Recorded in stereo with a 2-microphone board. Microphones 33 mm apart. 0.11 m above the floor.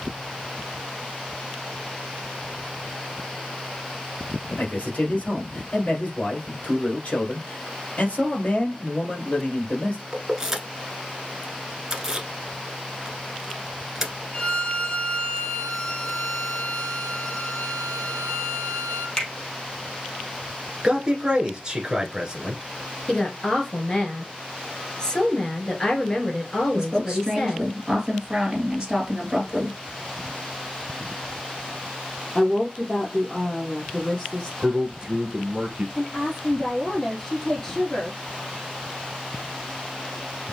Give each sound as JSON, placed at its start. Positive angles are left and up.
{"t": 4.6, "sound": "a man speaking", "side_deg": 50, "distance_m": 2.0}
{"t": 10.1, "sound": "keys jangling", "side_deg": -15, "distance_m": 1.0}
{"t": 14.3, "sound": "a violin", "side_deg": 35, "distance_m": 1.2}
{"t": 19.2, "sound": "a finger snap", "side_deg": 30, "distance_m": 2.5}
{"t": 20.8, "sound": "a man speaking", "side_deg": -25, "distance_m": 1.2}
{"t": 23.1, "sound": "a woman speaking", "side_deg": 20, "distance_m": 1.6}
{"t": 26.7, "sound": "a woman speaking", "side_deg": -25, "distance_m": 2.5}
{"t": 32.4, "sound": "a woman speaking", "side_deg": 20, "distance_m": 3.0}
{"t": 34.6, "sound": "a man speaking", "side_deg": -25, "distance_m": 1.4}
{"t": 36.0, "sound": "a woman speaking", "side_deg": 20, "distance_m": 3.0}